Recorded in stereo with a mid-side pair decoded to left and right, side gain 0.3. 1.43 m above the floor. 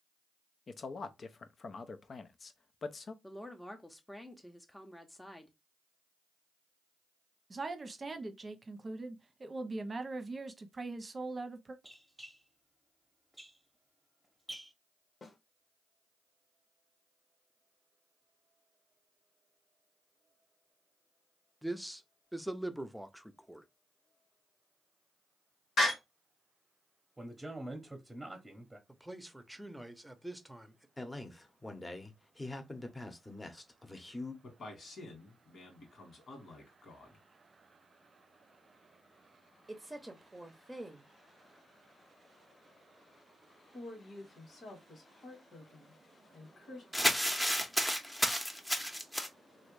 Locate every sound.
0.7 s a man speaking: 55° left, 0.6 m
3.2 s a woman speaking: 10° left, 0.8 m
7.5 s a woman speaking: 40° right, 0.8 m
11.8 s a squeak: 10° right, 1.0 m
15.2 s a snare drum: 50° left, 1.1 m
21.6 s a man speaking: straight ahead, 0.6 m
25.8 s a door slam: 70° left, 1.3 m
27.2 s a man speaking: 10° right, 0.9 m
28.9 s a man speaking: 5° right, 0.8 m
31.0 s a man speaking: 20° left, 0.9 m
34.4 s a man speaking: 70° left, 1.6 m
39.7 s a woman speaking: 10° right, 0.8 m
43.7 s a woman speaking: 70° left, 1.5 m
46.9 s crumpling: 10° left, 0.8 m